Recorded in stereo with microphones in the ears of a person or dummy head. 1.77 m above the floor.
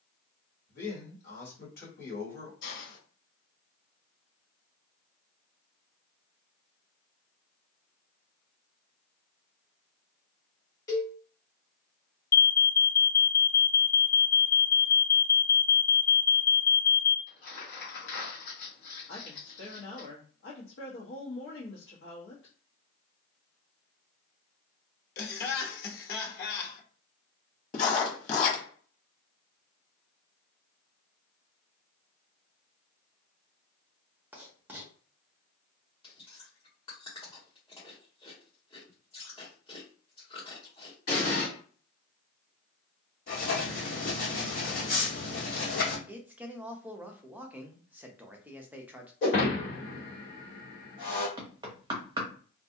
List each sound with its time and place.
0.7 s a man speaking: 60° left (ahead or behind), 1.6 m
2.6 s a hiss: 55° left (ahead or behind), 1.3 m
10.9 s a cowbell: 25° left (ahead or behind), 0.9 m
12.3 s an alarm: 20° left (ahead or behind), 0.7 m
17.3 s crumpling: 60° left (ahead or behind), 1.2 m
19.1 s a woman speaking: 65° left (ahead or behind), 1.0 m
25.2 s laughter: 55° left (ahead or behind), 0.8 m
27.7 s writing: 40° left (ahead or behind), 0.9 m
34.3 s writing: 5° right (ahead or behind), 0.8 m
36.0 s chewing: 30° left (ahead or behind), 1.4 m
41.1 s an explosion: 50° left (ahead or behind), 1.9 m
43.3 s writing: 50° left (ahead or behind), 1.5 m
46.1 s a man speaking: 5° right (ahead or behind), 0.5 m
49.2 s breaking glass: 45° left (ahead or behind), 1.7 m
51.4 s knocking: 20° right (ahead or behind), 0.8 m